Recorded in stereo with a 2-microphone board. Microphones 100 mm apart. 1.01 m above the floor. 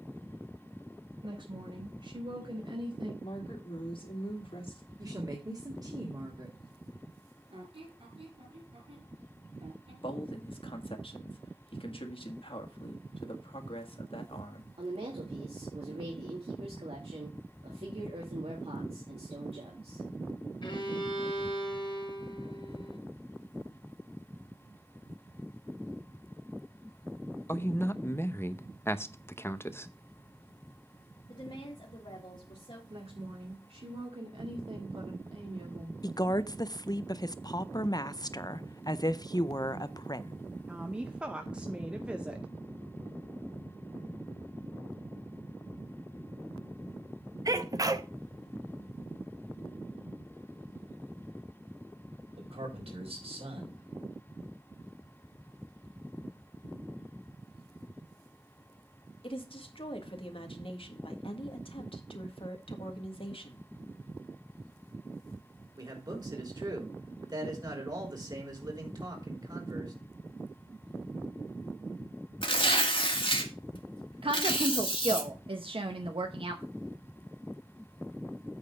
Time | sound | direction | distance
1.2 | a woman speaking | 55° right (ahead or behind) | 4 m
3.2 | a woman speaking | 65° left (ahead or behind) | 3 m
5.0 | a woman speaking | 40° right (ahead or behind) | 1.8 m
7.5 | a squeak | 65° right (ahead or behind) | 3 m
10.0 | a man speaking | 65° left (ahead or behind) | 1.7 m
14.8 | a woman speaking | 75° right (ahead or behind) | 2 m
20.6 | a violin | 50° left (ahead or behind) | 2.5 m
27.5 | a man speaking | 25° left (ahead or behind) | 0.7 m
31.3 | a woman speaking | 55° left (ahead or behind) | 1.9 m
32.9 | a woman speaking | 75° right (ahead or behind) | 2 m
36.0 | a woman speaking | 40° left (ahead or behind) | 0.5 m
40.7 | a woman speaking | 10° right (ahead or behind) | 0.8 m
47.5 | a sneeze | 35° right (ahead or behind) | 0.8 m
52.4 | a man speaking | 75° right (ahead or behind) | 4 m
59.2 | a woman speaking | 65° left (ahead or behind) | 1.7 m
65.8 | a man speaking | 45° right (ahead or behind) | 3.5 m
72.4 | tearing paper | 60° left (ahead or behind) | 1.9 m
74.2 | a woman speaking | 60° right (ahead or behind) | 0.9 m